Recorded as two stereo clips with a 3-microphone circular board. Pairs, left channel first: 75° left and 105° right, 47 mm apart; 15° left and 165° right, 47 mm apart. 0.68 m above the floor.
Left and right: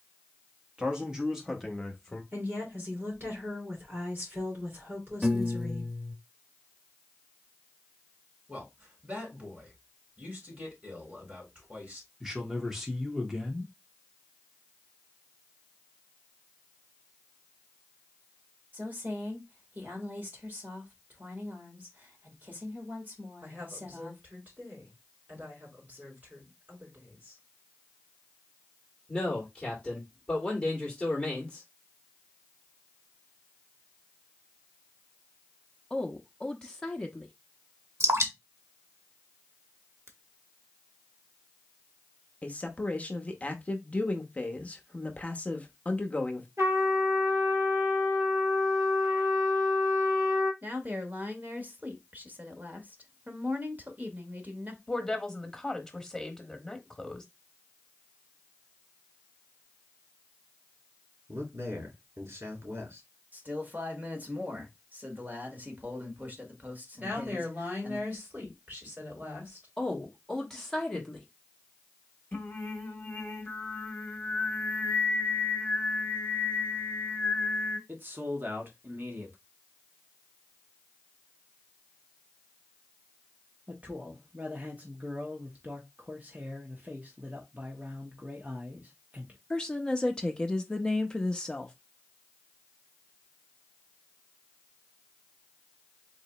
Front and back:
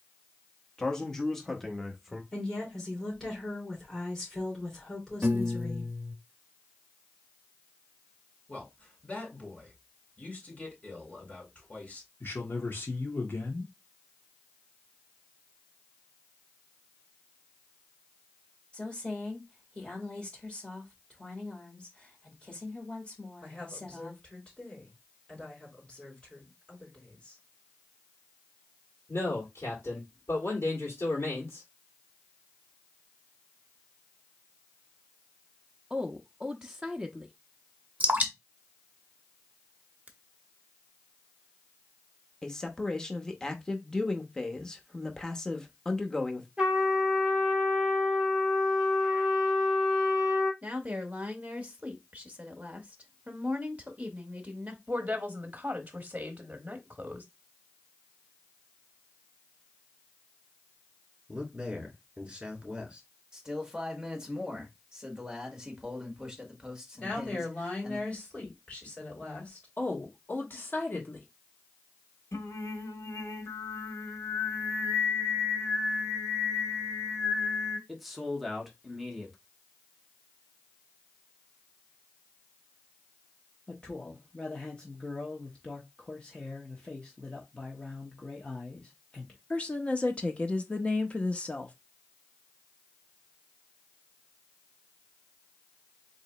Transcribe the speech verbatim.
Tarzan drew his hunting knife from... And yet, as he looked at her with eyes filled with hopeless misery... Well, that boy used to get ill about twice... We shall never see you again? So saying, he unlaced her soft, twining arms, and kissing her once more, I have set observed off. her today, and I have observed her other days. No, Captain, but one danger still remains. Oh, oh, decidedly. A separation of the active doing phase from the passive undergoing. Now they are lying there asleep, she said at last. From morning till evening they do nothing. Poor devils in the cottage were saved in their night clothes. Look there, in the southwest. Still five minutes more, said the lad as he pulled and pushed at the posts and Now pins, they are lying there then... asleep, she said at last. Oh, oh, decidedly. It sold out immediately. A tall, rather handsome girl with dark, coarse hair and a face lit up by round, grey eyes. And person, as I take it, is the name for this self.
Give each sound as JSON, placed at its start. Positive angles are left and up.
{"t": 0.8, "sound": "a man speaking", "azimuth_deg": -50, "distance_m": 1.1}
{"t": 2.3, "sound": "a woman speaking", "azimuth_deg": -65, "distance_m": 2.5}
{"t": 5.2, "sound": "a piano", "azimuth_deg": 180, "distance_m": 0.8}
{"t": 8.5, "sound": "a man speaking", "azimuth_deg": -45, "distance_m": 3.5}
{"t": 12.2, "sound": "a man speaking", "azimuth_deg": -20, "distance_m": 1.2}
{"t": 18.7, "sound": "a woman speaking", "azimuth_deg": -55, "distance_m": 2.0}
{"t": 23.4, "sound": "a woman speaking", "azimuth_deg": -55, "distance_m": 3.0}
{"t": 29.1, "sound": "a man speaking", "azimuth_deg": 5, "distance_m": 1.7}
{"t": 35.9, "sound": "a woman speaking", "azimuth_deg": 135, "distance_m": 0.5}
{"t": 38.0, "sound": "dripping", "azimuth_deg": -110, "distance_m": 0.9}
{"t": 42.4, "sound": "a man speaking", "azimuth_deg": 80, "distance_m": 0.8}
{"t": 46.6, "sound": "a trumpet", "azimuth_deg": -95, "distance_m": 2.5}
{"t": 50.6, "sound": "a woman speaking", "azimuth_deg": -125, "distance_m": 0.9}
{"t": 54.9, "sound": "a woman speaking", "azimuth_deg": 145, "distance_m": 1.0}
{"t": 61.3, "sound": "a man speaking", "azimuth_deg": -100, "distance_m": 2.0}
{"t": 63.3, "sound": "a man speaking", "azimuth_deg": -100, "distance_m": 1.3}
{"t": 67.0, "sound": "a woman speaking", "azimuth_deg": -50, "distance_m": 3.0}
{"t": 69.8, "sound": "a woman speaking", "azimuth_deg": 0, "distance_m": 1.5}
{"t": 72.3, "sound": "singing", "azimuth_deg": 15, "distance_m": 1.3}
{"t": 77.9, "sound": "a man speaking", "azimuth_deg": -75, "distance_m": 1.1}
{"t": 83.7, "sound": "a man speaking", "azimuth_deg": -50, "distance_m": 0.9}
{"t": 89.5, "sound": "a woman speaking", "azimuth_deg": 30, "distance_m": 0.7}